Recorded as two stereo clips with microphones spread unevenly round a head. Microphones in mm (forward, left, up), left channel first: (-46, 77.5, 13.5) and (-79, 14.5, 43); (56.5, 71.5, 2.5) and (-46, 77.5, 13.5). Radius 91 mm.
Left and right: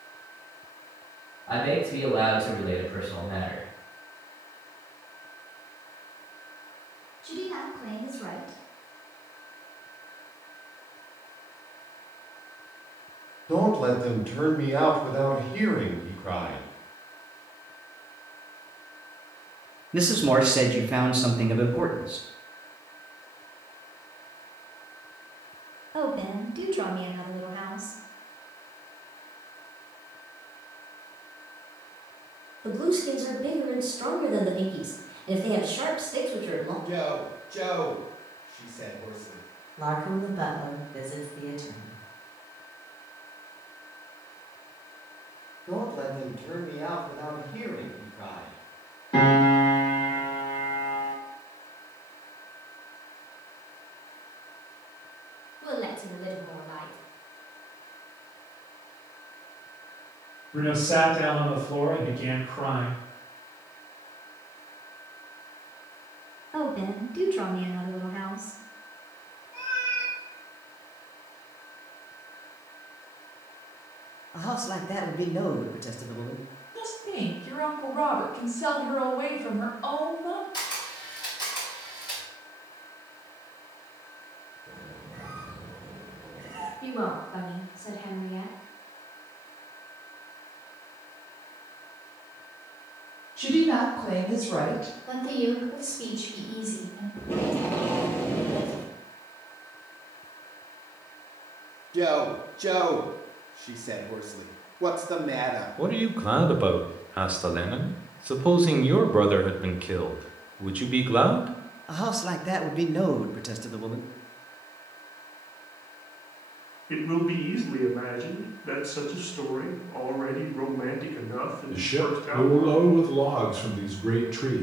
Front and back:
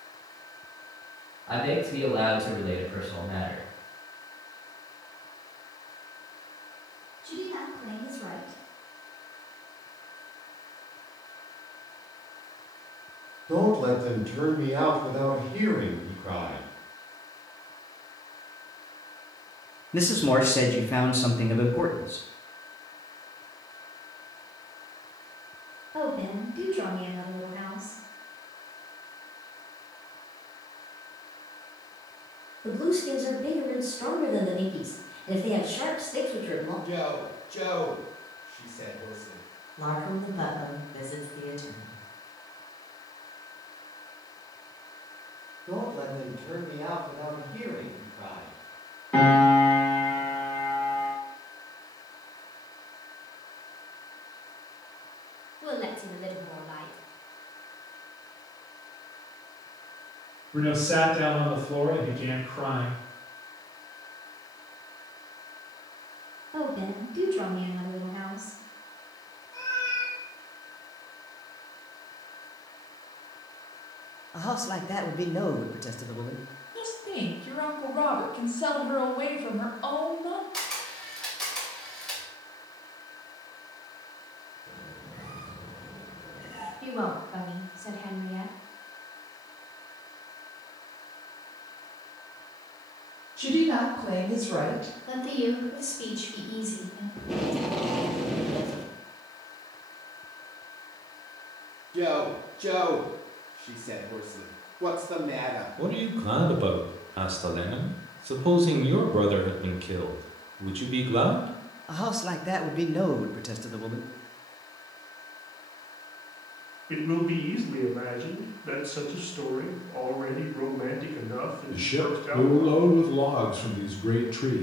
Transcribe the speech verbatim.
I beg to be allowed to relate a personal matter. Judy McLean is right. Don't let them turn me out without hearing, he cried. Missus Marsh said you found something of importance. Oh, Ben, do draw me another little house. The Blueskins are bigger and stronger than the Pinkies, and if they have sharp sticks which are long... Joe, Joe, she said hoarsely. Larkin the butler visits the attorney. Don't let them turn me out without hearing, he cried. We'll let in a little more light. Bruno sat down on the floor and began crying. Oh, Ben, do draw me another little house. A house like that would be no good, protested the woman. Just think, your Uncle Robert can sell her away from her own mother. You won't, Bunny, said Henriette. Judy McLean is right. Let the yoke of speech be easy. Joe, Joe, she said hoarsely. What's the matter? What are you glad about? Asked Elena. Supposing your brother had been killed, would you be glad? A house like that would be no good, protested the woman. It will be easily imagined that such a story, already romantic enough, is the ship will load with logs from these great trees.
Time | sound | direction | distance
1.5 | a man speaking | 90° left | 2 m
7.2 | a woman speaking | 135° left | 1.7 m
13.5 | a man speaking | 115° left | 1.8 m
19.9 | a man speaking | 10° right | 0.6 m
25.9 | a woman speaking | 125° right | 0.9 m
32.6 | a woman speaking | 70° right | 1.5 m
36.9 | a man speaking | 5° left | 1.6 m
39.8 | a woman speaking | 10° right | 1.4 m
45.7 | a man speaking | 105° left | 1.2 m
49.1 | a piano | 75° left | 2 m
55.6 | a woman speaking | 70° left | 1.8 m
60.5 | a man speaking | 90° left | 2.5 m
66.5 | a woman speaking | 130° left | 1.2 m
69.5 | a cat meowing | 50° left | 1.0 m
74.3 | a man speaking | 50° left | 0.7 m
76.8 | a woman speaking | 30° left | 1.2 m
80.5 | a camera shutter | 85° left | 2 m
84.7 | a squeak | 110° right | 1.0 m
86.8 | a woman speaking | 95° left | 2.5 m
93.4 | a woman speaking | 115° left | 2 m
95.1 | a woman speaking | straight ahead | 1.5 m
97.2 | tape being pulled | 85° left | 0.7 m
101.9 | a man speaking | 155° right | 0.7 m
105.8 | a man speaking | 160° left | 0.8 m
111.9 | a man speaking | 85° left | 0.5 m
116.9 | a man speaking | 105° left | 2.5 m
121.7 | a man speaking | 5° right | 0.9 m